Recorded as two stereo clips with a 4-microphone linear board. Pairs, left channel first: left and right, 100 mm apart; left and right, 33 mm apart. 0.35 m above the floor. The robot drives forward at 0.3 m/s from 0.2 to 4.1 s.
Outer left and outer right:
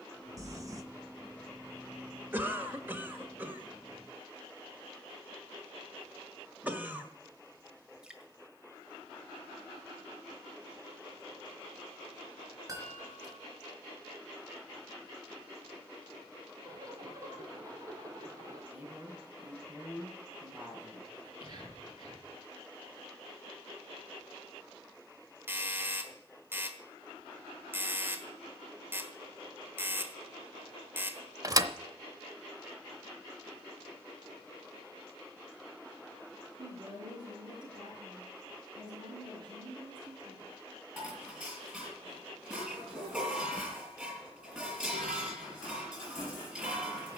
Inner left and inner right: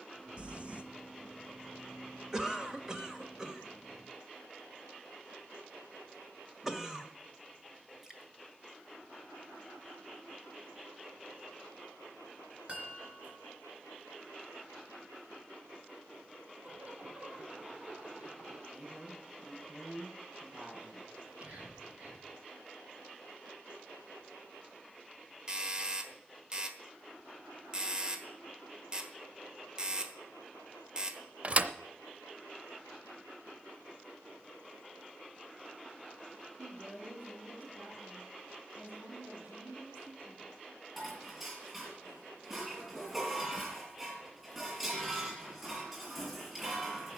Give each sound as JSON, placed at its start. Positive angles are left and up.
{"t": 0.4, "sound": "crumpling", "side_deg": -30, "distance_m": 0.9}
{"t": 2.3, "sound": "a cough", "side_deg": -20, "distance_m": 1.4}
{"t": 8.0, "sound": "dripping", "side_deg": -10, "distance_m": 1.8}
{"t": 12.7, "sound": "a chime", "side_deg": -35, "distance_m": 3.0}
{"t": 16.6, "sound": "a zipper", "side_deg": -35, "distance_m": 3.5}
{"t": 18.7, "sound": "a man speaking", "side_deg": -15, "distance_m": 3.5}
{"t": 21.1, "sound": "whispering", "side_deg": -15, "distance_m": 4.0}
{"t": 25.5, "sound": "a doorbell", "side_deg": -20, "distance_m": 1.3}
{"t": 31.4, "sound": "a thud", "side_deg": -35, "distance_m": 0.7}
{"t": 36.6, "sound": "a woman speaking", "side_deg": -45, "distance_m": 4.0}
{"t": 41.0, "sound": "dishes clattering", "side_deg": -10, "distance_m": 5.0}